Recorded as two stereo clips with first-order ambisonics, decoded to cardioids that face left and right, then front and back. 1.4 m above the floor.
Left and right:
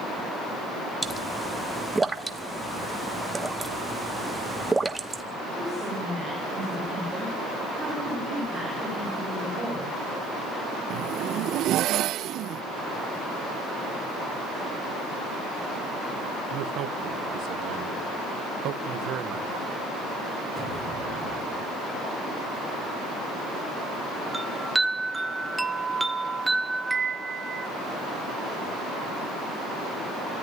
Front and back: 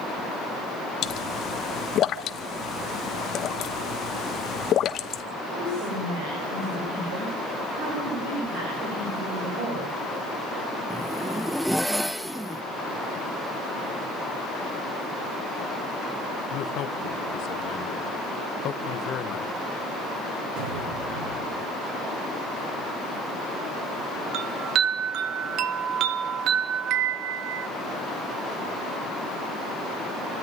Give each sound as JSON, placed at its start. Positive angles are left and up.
{"t": 1.0, "sound": "a pop", "azimuth_deg": -15, "distance_m": 0.9}
{"t": 5.5, "sound": "a woman speaking", "azimuth_deg": -170, "distance_m": 8.5}
{"t": 10.9, "sound": "a zipper", "azimuth_deg": -95, "distance_m": 0.5}
{"t": 16.5, "sound": "a man speaking", "azimuth_deg": -45, "distance_m": 1.5}
{"t": 20.6, "sound": "an explosion", "azimuth_deg": 180, "distance_m": 6.0}
{"t": 24.3, "sound": "a chime", "azimuth_deg": -170, "distance_m": 0.8}